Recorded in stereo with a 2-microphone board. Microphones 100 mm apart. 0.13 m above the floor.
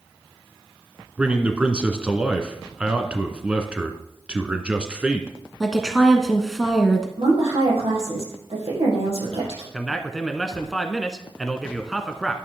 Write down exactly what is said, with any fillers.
Bringing the princess to life, I ought to have left her to her just fate. Like a triumphing fire. Among the higher classes, the fingernails were kept. Come back with him in less than five minutes, and I'll give you half a crown.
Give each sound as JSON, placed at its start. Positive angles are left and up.
{"t": 1.2, "sound": "a man speaking", "side_deg": -10, "distance_m": 1.2}
{"t": 5.6, "sound": "a woman speaking", "side_deg": -5, "distance_m": 1.0}
{"t": 7.2, "sound": "a woman speaking", "side_deg": -75, "distance_m": 5.0}
{"t": 9.7, "sound": "a man speaking", "side_deg": 0, "distance_m": 1.0}